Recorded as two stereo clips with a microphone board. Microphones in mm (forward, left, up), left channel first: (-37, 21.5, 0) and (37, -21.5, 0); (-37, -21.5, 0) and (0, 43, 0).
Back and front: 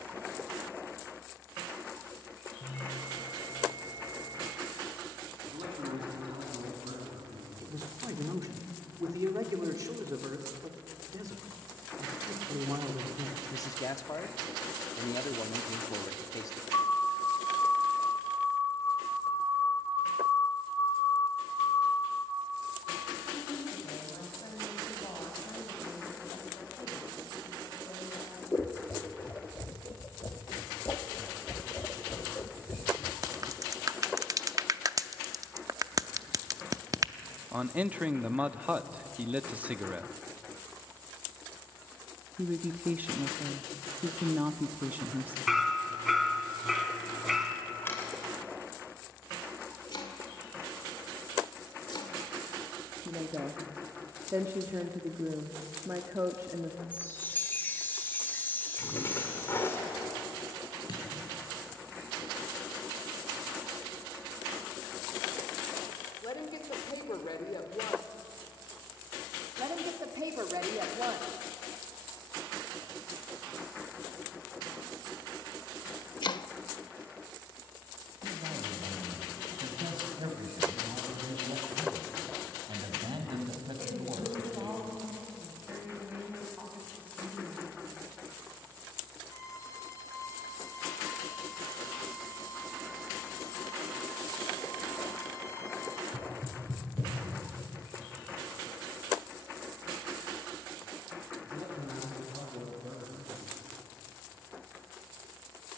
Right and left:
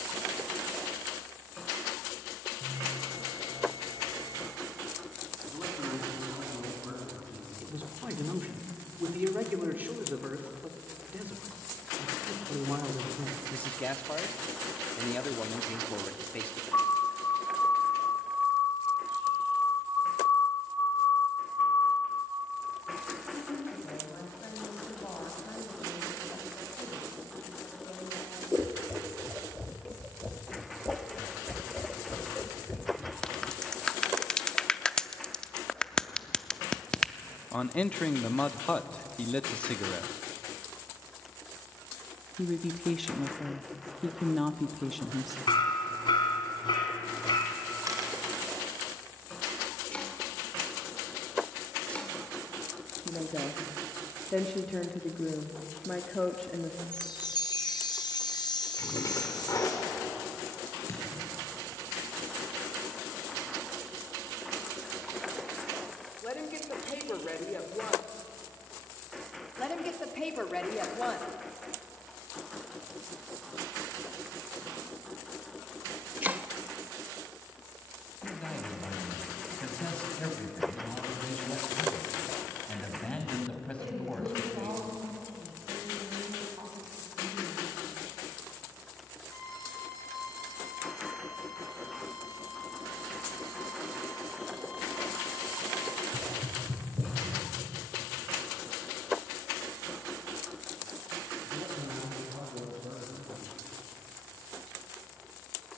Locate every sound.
2.6 s a bell: 90° left, 3 m
5.5 s a man speaking: 25° right, 4.5 m
7.6 s a man speaking: straight ahead, 1.8 m
13.5 s a man speaking: 175° left, 0.9 m
16.7 s a siren: 170° right, 6 m
23.2 s a woman speaking: 175° right, 3.5 m
28.5 s scissors: 160° left, 1.0 m
33.2 s a crack: 45° right, 0.5 m
37.5 s a man speaking: 70° right, 0.6 m
42.4 s a woman speaking: 25° right, 0.6 m
45.5 s hammering: 115° right, 2.5 m
47.9 s a camera shutter: 90° left, 2.5 m
49.9 s chopping: 170° left, 2.5 m
53.0 s a woman speaking: 45° right, 0.9 m
56.9 s a chime: 140° right, 2.5 m
58.8 s a splash: 155° right, 2.5 m
60.9 s a dropped coin: 170° right, 5.5 m
66.2 s a woman speaking: 175° left, 1.8 m
69.6 s a woman speaking: 40° right, 1.6 m
76.2 s chopping: 125° left, 0.5 m
78.2 s a man speaking: 45° right, 3 m
83.8 s a woman speaking: 40° left, 4.5 m
89.3 s a violin: 155° right, 4 m
96.1 s knocking: 65° left, 8 m
101.5 s a man speaking: 40° left, 7.5 m